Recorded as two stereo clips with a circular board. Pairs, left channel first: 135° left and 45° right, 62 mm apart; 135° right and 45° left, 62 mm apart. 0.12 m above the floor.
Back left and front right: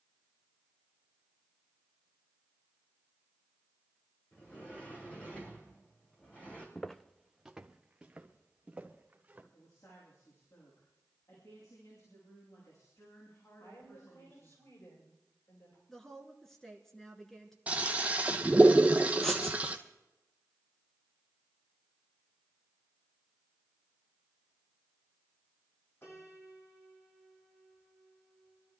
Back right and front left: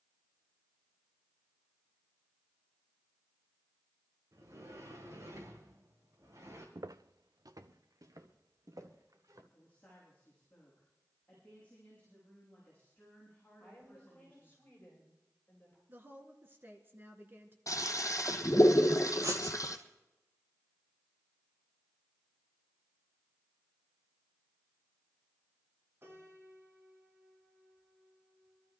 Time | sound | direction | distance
4.3 | a sliding door | 70° left | 3.5 m
6.8 | footsteps | 55° left | 0.6 m
9.5 | a woman speaking | 165° left | 6.5 m
13.6 | a woman speaking | 170° left | 10 m
15.9 | a woman speaking | 55° left | 1.9 m
17.7 | a toilet flushing | 110° right | 1.1 m
19.2 | writing | 50° left | 3 m
26.0 | a piano | 90° left | 5.5 m